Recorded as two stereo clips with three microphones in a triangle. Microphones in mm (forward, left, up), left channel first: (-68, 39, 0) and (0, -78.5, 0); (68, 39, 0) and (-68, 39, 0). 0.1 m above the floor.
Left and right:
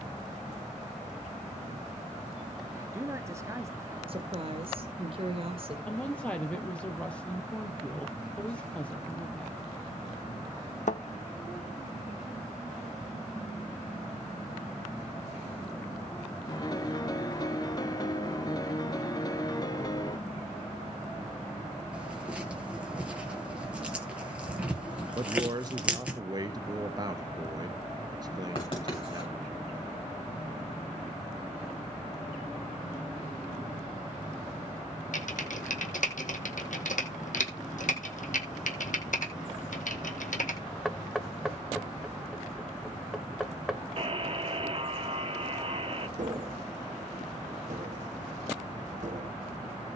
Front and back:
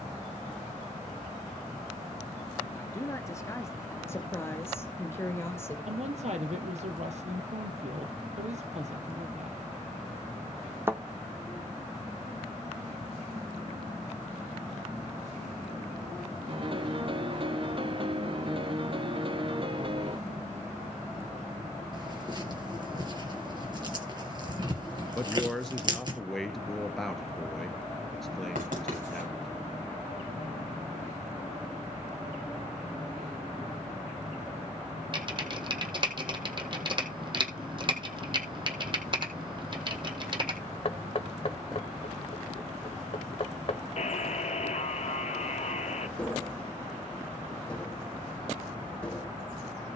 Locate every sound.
2.7 s a man speaking: 30° right, 1.1 m
4.1 s a woman speaking: 65° right, 2.5 m
5.9 s a woman speaking: 160° right, 2 m
10.9 s a thud: 105° left, 1.3 m
16.5 s a piano: 165° left, 0.5 m
21.9 s tearing paper: 140° right, 2.5 m
25.2 s a man speaking: 85° right, 1.3 m
28.6 s writing: 170° left, 7.5 m
35.1 s typing on a keyboard: 130° left, 1.9 m
40.9 s knocking: 25° left, 1.1 m
44.0 s a buzzer: 25° right, 0.8 m
46.2 s tapping: 80° right, 1.7 m